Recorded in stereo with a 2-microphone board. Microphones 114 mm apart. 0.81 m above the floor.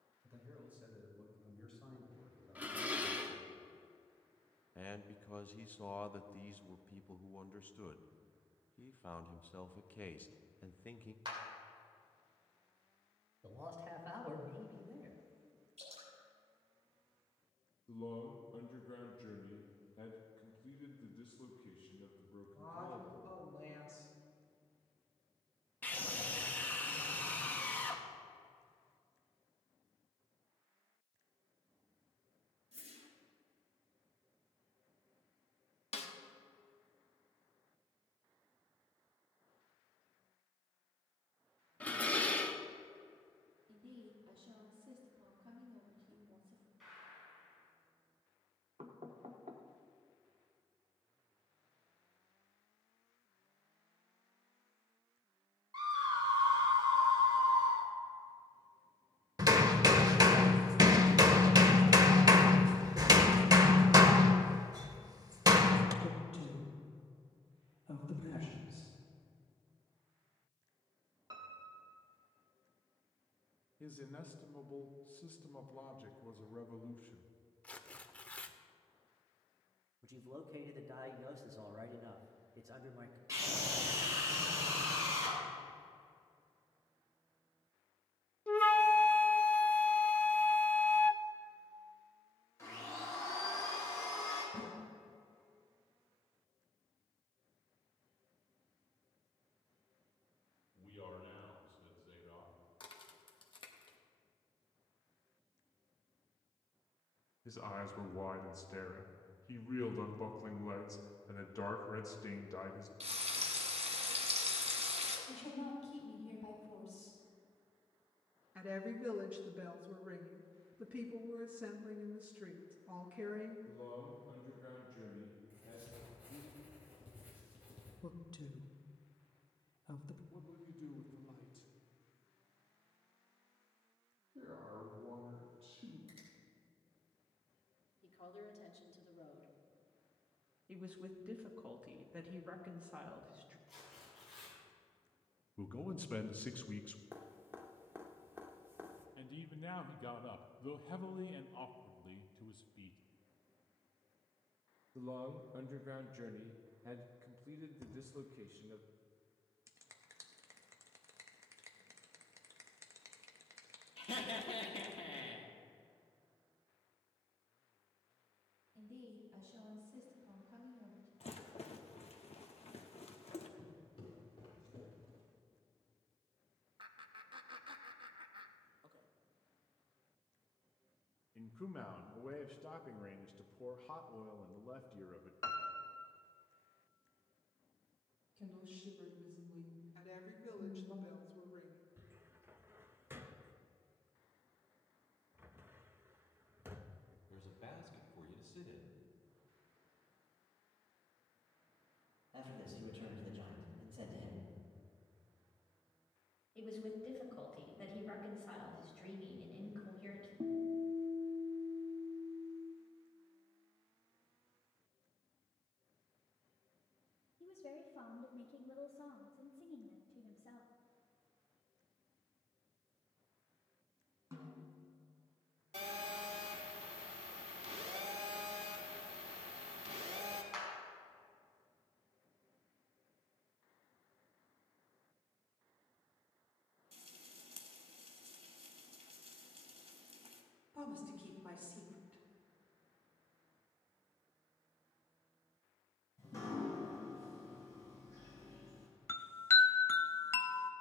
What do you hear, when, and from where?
0.2 s a man speaking: 25° right (ahead or behind), 3 m; by 3.5 s 30° left (ahead or behind), 5 m
2.5 s dishes clattering: 15° right (ahead or behind), 0.9 m
4.8 s a man speaking: 15° left (ahead or behind), 0.6 m
11.2 s a clap: 45° right (ahead or behind), 2.5 m
13.4 s a man speaking: 20° right (ahead or behind), 1.5 m
15.8 s dripping: 75° right (ahead or behind), 4 m
17.9 s a man speaking: 45° left (ahead or behind), 1.1 m
22.6 s a woman speaking: 25° left (ahead or behind), 3.5 m
25.8 s a scream: 15° left (ahead or behind), 1.3 m
32.7 s a whoosh: 85° right, 2 m
35.9 s a snare drum: 65° left (ahead or behind), 1.1 m
41.8 s dishes clattering: 15° left (ahead or behind), 0.7 m
43.7 s a woman speaking: 50° right (ahead or behind), 1.5 m
46.8 s a gunshot: centre (ahead or behind), 5 m
48.8 s knocking: 80° right, 1.0 m
55.7 s a scream: 40° right (ahead or behind), 3 m
59.4 s hammering: 35° right (ahead or behind), 0.9 m
66.0 s a man speaking: 60° left (ahead or behind), 2.0 m
71.3 s a piano: 35° right (ahead or behind), 1.5 m
73.8 s a man speaking: 15° left (ahead or behind), 1.0 m
77.6 s tearing paper: 15° left (ahead or behind), 0.6 m
80.0 s a man speaking: 30° right (ahead or behind), 1.2 m
83.3 s a scream: 30° right (ahead or behind), 4.5 m
88.5 s a flute: 15° left (ahead or behind), 0.5 m
92.6 s a blender: 25° left (ahead or behind), 4.5 m
94.5 s a snare drum: 50° left (ahead or behind), 4.5 m
100.8 s a man speaking: 60° left (ahead or behind), 2.5 m
102.8 s a crack: 45° left (ahead or behind), 1.2 m
107.5 s a man speaking: 30° left (ahead or behind), 1.1 m
113.0 s frying: 75° right (ahead or behind), 2 m
115.3 s a woman speaking: 75° left (ahead or behind), 2 m
118.5 s a woman speaking: 15° right (ahead or behind), 1.0 m
123.7 s a man speaking: 40° left (ahead or behind), 1.8 m
125.5 s writing: 15° right (ahead or behind), 3.5 m
128.0 s a man speaking: 40° left (ahead or behind), 0.8 m
130.3 s a man speaking: 50° left (ahead or behind), 1.6 m
134.3 s a man speaking: 60° right (ahead or behind), 1.6 m
136.1 s a finger snap: 60° right (ahead or behind), 3.5 m
138.0 s a woman speaking: 70° left (ahead or behind), 1.5 m
140.7 s a woman speaking: 15° right (ahead or behind), 1.2 m
143.7 s tearing paper: centre (ahead or behind), 5 m
145.6 s a man speaking: 15° left (ahead or behind), 0.7 m
147.1 s dripping: 20° right (ahead or behind), 1.0 m
149.2 s a man speaking: 45° left (ahead or behind), 0.6 m
154.9 s a man speaking: 25° right (ahead or behind), 0.6 m
157.8 s breathing: 25° right (ahead or behind), 1.5 m
159.7 s a finger snap: 25° right (ahead or behind), 0.8 m
164.0 s laughter: 55° left (ahead or behind), 1.6 m
168.8 s a woman speaking: 25° right (ahead or behind), 4 m
171.2 s a rattle: 70° left (ahead or behind), 0.9 m
173.6 s footsteps: 50° left (ahead or behind), 5 m; by 175.2 s 35° left (ahead or behind), 6 m
176.8 s laughter: 50° right (ahead or behind), 0.8 m
181.3 s a man speaking: 5° left (ahead or behind), 0.6 m
185.4 s a piano: 30° left (ahead or behind), 0.8 m
188.4 s a woman speaking: 10° right (ahead or behind), 3 m
189.9 s a woman speaking: 65° left (ahead or behind), 1.5 m
192.0 s a cupboard door: 20° right (ahead or behind), 0.5 m
197.3 s a man speaking: 80° left, 1.9 m
202.3 s a man speaking: 50° right (ahead or behind), 5 m
206.6 s a woman speaking: 10° left (ahead or behind), 4 m
210.4 s a guitar: 65° right (ahead or behind), 1.0 m
217.4 s a woman speaking: 70° left (ahead or behind), 1.1 m
224.3 s a snare drum: 30° right (ahead or behind), 3 m
225.7 s a phone buzzing: 75° right (ahead or behind), 1.7 m
230.5 s a clap: 5° right (ahead or behind), 5 m
236.9 s frying: 70° right (ahead or behind), 1.5 m
240.7 s a woman speaking: 15° right (ahead or behind), 3 m
246.2 s dripping: 30° left (ahead or behind), 3.5 m
249.1 s a chime: 25° left (ahead or behind), 0.6 m